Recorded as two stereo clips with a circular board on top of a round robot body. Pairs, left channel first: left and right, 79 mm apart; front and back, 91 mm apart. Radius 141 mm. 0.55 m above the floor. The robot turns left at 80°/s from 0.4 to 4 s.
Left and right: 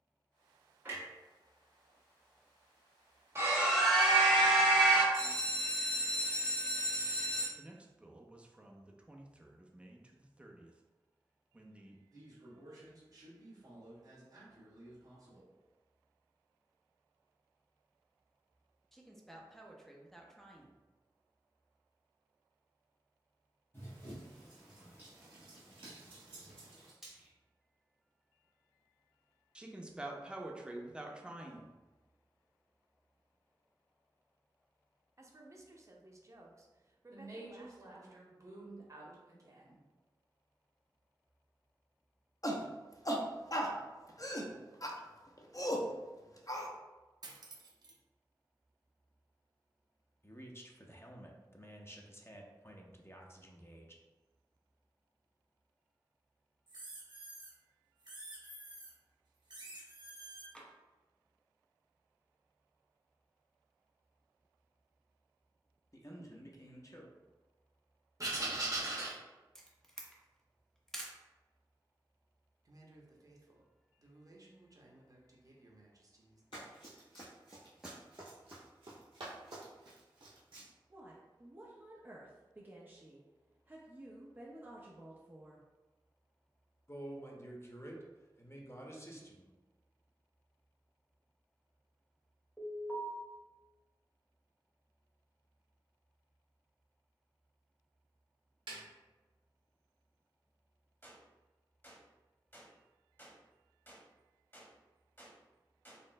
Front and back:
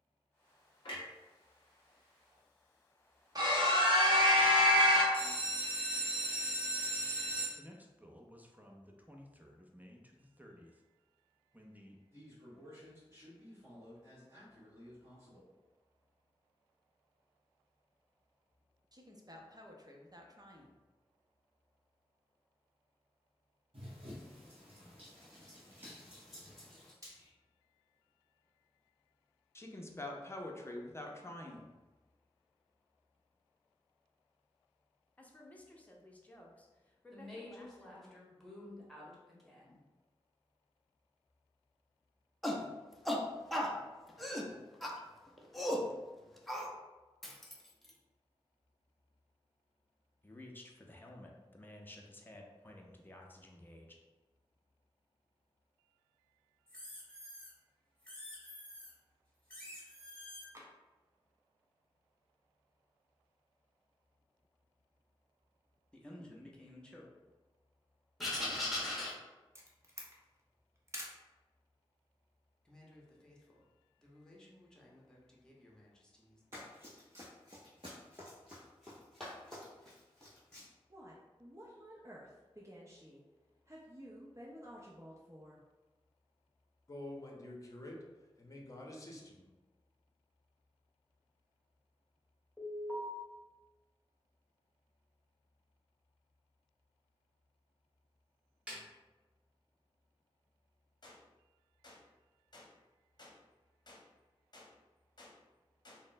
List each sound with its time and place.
0.8 s a clunk: 25° right, 1.4 m; by 1.0 s 40° right, 1.4 m
3.4 s a scream: 140° right, 1.0 m; by 5.0 s 165° left, 1.0 m
5.1 s a bell: 65° left, 1.8 m
7.6 s a man speaking: 140° right, 0.7 m
12.1 s a man speaking: 120° right, 1.8 m
18.9 s a woman speaking: 175° left, 0.8 m
23.7 s running footsteps: 155° left, 1.1 m; by 26.9 s 80° right, 1.3 m
27.0 s frying: 170° right, 1.5 m
29.6 s a woman speaking: 25° right, 0.7 m
35.2 s a woman speaking: 70° right, 0.8 m
37.1 s a woman speaking: 85° right, 1.6 m
42.4 s a shout: 90° left, 0.8 m
47.2 s cutlery clinking: 90° right, 0.7 m
50.2 s a man speaking: 55° left, 0.7 m
56.7 s a squeak: 80° right, 2.0 m
60.5 s tapping: 165° left, 0.8 m
65.9 s a man speaking: 75° left, 0.9 m
68.2 s writing: 90° right, 1.5 m
69.5 s a camera shutter: 170° left, 1.0 m
72.7 s a man speaking: 80° right, 1.0 m
76.5 s running footsteps: 115° left, 1.0 m; by 80.7 s 80° right, 2.0 m
80.9 s a woman speaking: 140° right, 0.7 m
86.9 s a man speaking: 45° left, 0.9 m
92.6 s an alarm: 65° left, 1.9 m
98.7 s a snare drum: 105° right, 1.2 m
101.0 s a gunshot: 30° left, 1.0 m